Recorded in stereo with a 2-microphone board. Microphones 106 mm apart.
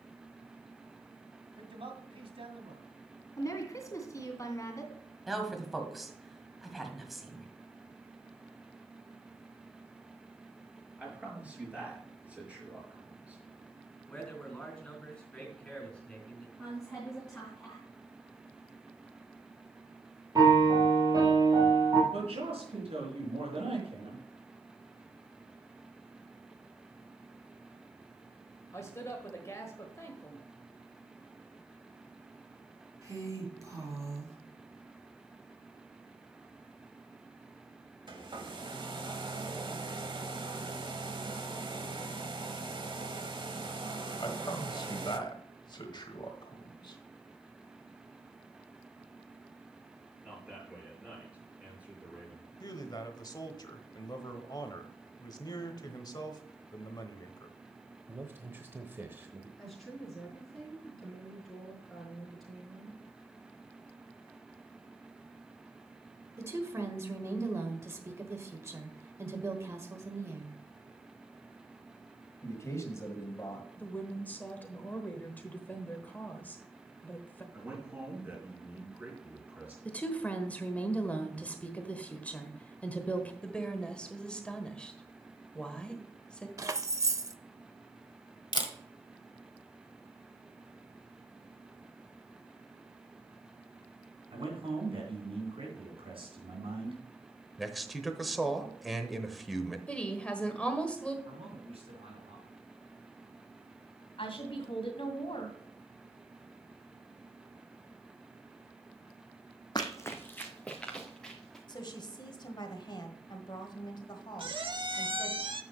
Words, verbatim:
A Merry Christmas to you, Bun Rabbit. No, for the folks. I've had enough scenery. I promise you that, said Sherlock Holmes. Where there were large numbers, great care was taken. On his head was a top hat. But Joss can tell you more than I can. I stood up with a gasp of thankfulness. Hey, Paul. I promise you that, said Sherlock Holmes. Not that way at night, answered the raven. Clearly that of the soldier and lover of honor, who is nearer to himself than the moneymaker. A most interesting fish. As true as everything, the middle door crowding between them. The two friends remained alone to speak of the future and to build castles in the air. Indications that had been bought. The women sought an orator to defend their cause, but I went home that evening greatly impressed. The two friends remained alone to speak of the future and to build. The Baroness was astonished. Why? said. I went home that evening greatly oppressed in my mind. Next, he took a saw, and in a few minutes. Pity has an almost look. I should behold it no more. So she seized him by the hand and brought him into the hall and said,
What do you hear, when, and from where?
1.6 s a man speaking: 60° right (ahead or behind), 1.9 m
3.4 s a woman speaking: 30° left (ahead or behind), 2.5 m
5.3 s a woman speaking: centre (ahead or behind), 1.8 m
11.0 s a man speaking: 10° right (ahead or behind), 4.5 m
14.1 s a man speaking: 10° left (ahead or behind), 4.5 m
16.6 s a woman speaking: 5° left (ahead or behind), 3 m
20.4 s a piano: 35° right (ahead or behind), 3 m
22.1 s a woman speaking: 65° right (ahead or behind), 4.5 m
28.7 s a man speaking: 30° left (ahead or behind), 1.4 m
33.0 s a woman speaking: 30° right (ahead or behind), 4.5 m
38.1 s a hair dryer: 50° right (ahead or behind), 1.0 m
44.2 s a man speaking: 45° left (ahead or behind), 1.7 m
50.2 s a man speaking: 10° right (ahead or behind), 5 m
52.6 s a man speaking: 40° left (ahead or behind), 1.1 m
58.1 s a man speaking: 20° right (ahead or behind), 1.0 m
59.6 s a woman speaking: 5° right (ahead or behind), 3.5 m
66.4 s a woman speaking: 25° right (ahead or behind), 1.4 m
72.4 s a man speaking: 30° left (ahead or behind), 2 m
73.8 s a woman speaking: 15° left (ahead or behind), 1.1 m
77.5 s a man speaking: 20° right (ahead or behind), 3.5 m
79.8 s a woman speaking: 15° left (ahead or behind), 1.2 m
83.4 s a woman speaking: 10° left (ahead or behind), 1.2 m
86.6 s keys jangling: 30° right (ahead or behind), 0.6 m
88.5 s a camera shutter: 45° left (ahead or behind), 1.5 m
94.3 s a man speaking: 60° right (ahead or behind), 3.5 m
97.6 s a man speaking: centre (ahead or behind), 0.9 m
99.9 s a woman speaking: 10° left (ahead or behind), 1.4 m
101.2 s a man speaking: 70° right (ahead or behind), 4.5 m
104.2 s a woman speaking: 60° left (ahead or behind), 2.5 m
109.8 s running footsteps: 40° left (ahead or behind), 1.0 m; by 111.6 s centre (ahead or behind), 3.5 m
111.7 s a woman speaking: 45° left (ahead or behind), 1.5 m
114.4 s a squeak: 50° right (ahead or behind), 0.7 m